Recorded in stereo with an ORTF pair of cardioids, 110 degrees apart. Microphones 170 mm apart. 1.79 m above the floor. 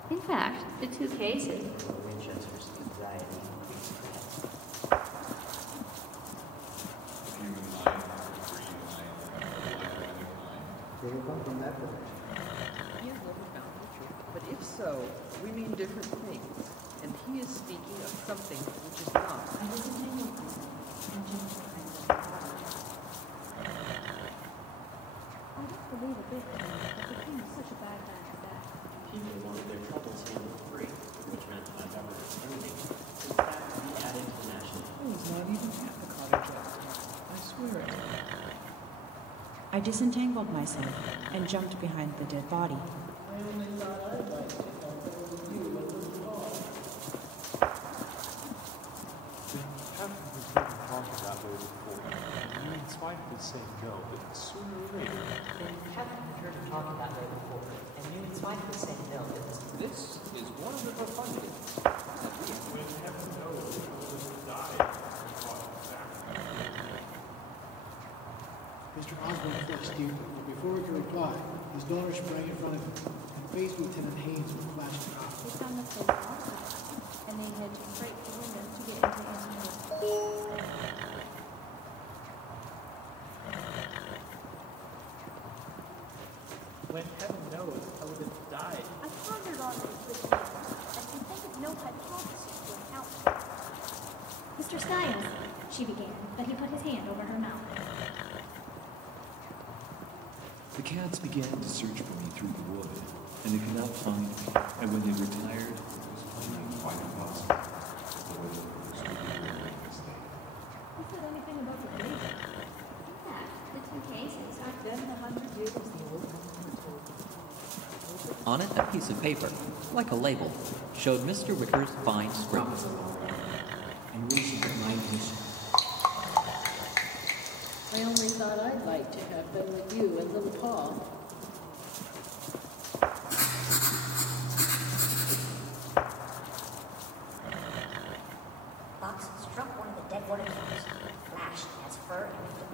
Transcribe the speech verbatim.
In fact, the two cases Winchester's anxiety. They will come from that direction. He is looking down the truth, but if so, we mean different things, and he is speaking of something which is not. I was a genuine person, and genuine I don't believe a bit that the king is such a bad man as that. People wanted their troubles handled free, which meant my government anything. In fact, he added to the national. I was not even at the cottage last night. I swear it. I disentangled myself and jumped behind the dead body. I only thought I'd like to help over you a little more. Captain was never talking that way before. You, in spite of his saying no, but sooner or later. The captain had heard him talking that way before, and you, in spite of his saying no, but this is one of the profundity. When heaven knows who will die, Mister Osborne flushed deeply, but before he could reply, his daughter sprang in front of him and faced Lieutenant Haynes with flashing eyes. They found the place awesome, and they had to break the window to get into his room. When heaven knows Eldon died. I pondered on this with him, and can think of no hypothesis to account for. Mister Styles, she began, but he put his hand over her mouth. The cats began to search for me through the wood, and they could not find me, and when they retired, it was only quite impossible. The weather was really mistake. Who said anything about the baby? In fact, the two cases are dead in a hundred years, the old woman told me. On it, a piece of paper, like a label, showed Mister Wicker's fine script. And reasons of my mission. I only thought I'd like to have been with you and little Paul. Fox struck one of the dead water flashed as fur and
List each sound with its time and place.
0.1 s a woman speaking: 15° left, 0.6 m; by 1.6 s 15° right, 1.6 m
1.7 s a man speaking: 45° left, 3 m
7.2 s a man speaking: 5° left, 5.5 m
11.0 s a man speaking: 20° left, 1.4 m
13.0 s a man speaking: 65° left, 0.8 m
14.3 s a woman speaking: 5° right, 0.8 m
19.6 s a woman speaking: 25° right, 2 m
25.6 s a woman speaking: 30° left, 0.7 m
28.8 s a man speaking: 25° right, 1.7 m
35.0 s a woman speaking: 60° right, 0.9 m
39.7 s a woman speaking: 40° right, 0.7 m
43.3 s a woman speaking: straight ahead, 3.5 m
49.5 s a man speaking: 25° left, 0.9 m
55.6 s a man speaking: 20° left, 5.5 m
59.7 s a man speaking: 30° right, 1.1 m
62.7 s a man speaking: 20° left, 4 m
69.0 s a man speaking: 60° left, 1.3 m
75.4 s a woman speaking: 20° right, 0.8 m
79.9 s an alarm: 20° left, 1.3 m
86.9 s a man speaking: 20° right, 1.3 m
89.0 s a woman speaking: 10° right, 1.2 m
94.6 s a woman speaking: 50° left, 0.8 m
100.8 s a man speaking: 55° right, 0.9 m
106.0 s a man speaking: 50° left, 4 m
111.0 s a woman speaking: 40° left, 0.9 m
113.1 s a woman speaking: 15° left, 4.5 m
114.8 s a woman speaking: 20° left, 1.5 m
118.5 s a man speaking: 50° right, 0.6 m
122.5 s a man speaking: 45° right, 1.2 m
124.3 s dripping: 20° left, 0.7 m
127.9 s a woman speaking: 70° left, 1.1 m
133.3 s writing: 20° left, 4 m
139.0 s a woman speaking: 5° right, 3 m